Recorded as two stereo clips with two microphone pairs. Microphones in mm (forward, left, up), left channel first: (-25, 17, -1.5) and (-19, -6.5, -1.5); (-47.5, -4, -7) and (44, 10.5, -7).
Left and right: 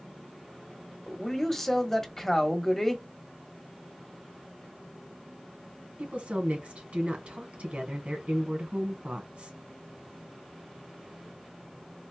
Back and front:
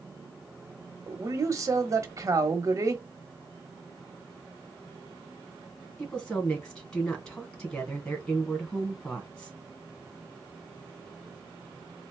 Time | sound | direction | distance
1.1 | a man speaking | 35° left | 1.2 m
6.0 | a woman speaking | 90° right | 2 m